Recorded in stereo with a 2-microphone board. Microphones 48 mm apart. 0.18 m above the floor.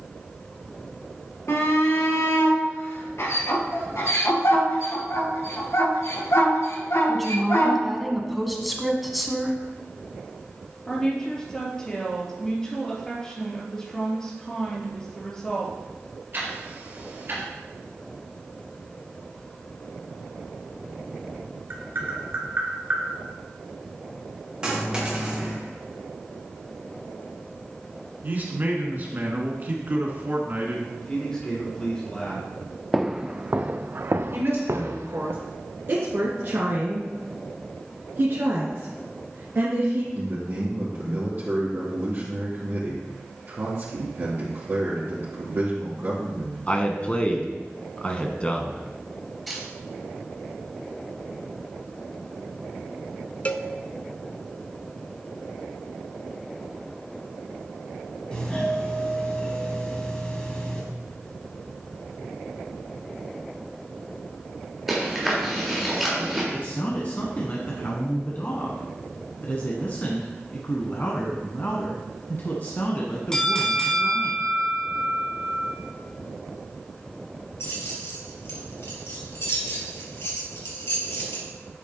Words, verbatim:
Would you mind adding a postscript, sir? Our natures dovetailed. Mutual affection of the strongest kind was the result. Yeast made in this manner will keep good a fortnight and Phoenix gave a pleased laugh. He missed it, of course. It's worth trying. He tries. And if he... In the name of the Military Revolutionary Committee, Trotsky had declared that the provisional government... I had played. I had done. As they listened, it grew louder and louder until it sounded like the roaring of a lion.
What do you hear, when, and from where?
1.5 s a shout: 70° left (ahead or behind), 3 m
7.1 s a woman speaking: centre (ahead or behind), 1.4 m
10.9 s a woman speaking: 15° left (ahead or behind), 3.5 m
16.3 s ticking: 45° right (ahead or behind), 3.5 m
21.7 s tapping: 45° right (ahead or behind), 3 m
24.6 s a dropped coin: 15° right (ahead or behind), 4.5 m
28.2 s a man speaking: 40° right (ahead or behind), 2 m
31.0 s a man speaking: 15° left (ahead or behind), 4.5 m
32.9 s footsteps: centre (ahead or behind), 0.9 m; by 35.3 s 75° right (ahead or behind), 1.3 m
34.3 s a woman speaking: 50° right (ahead or behind), 4 m
35.9 s a woman speaking: 45° right (ahead or behind), 2.5 m
40.1 s a man speaking: 50° right (ahead or behind), 3.5 m
46.7 s a man speaking: 25° left (ahead or behind), 1.6 m
49.5 s a camera shutter: centre (ahead or behind), 3.5 m
53.5 s a cowbell: 30° left (ahead or behind), 0.5 m
58.3 s a doorbell: 20° left (ahead or behind), 2 m
64.9 s chewing: 5° right (ahead or behind), 4 m
66.5 s a man speaking: 40° left (ahead or behind), 1.3 m
73.3 s a bell: 10° left (ahead or behind), 2 m
77.6 s keys jangling: 65° left (ahead or behind), 2.5 m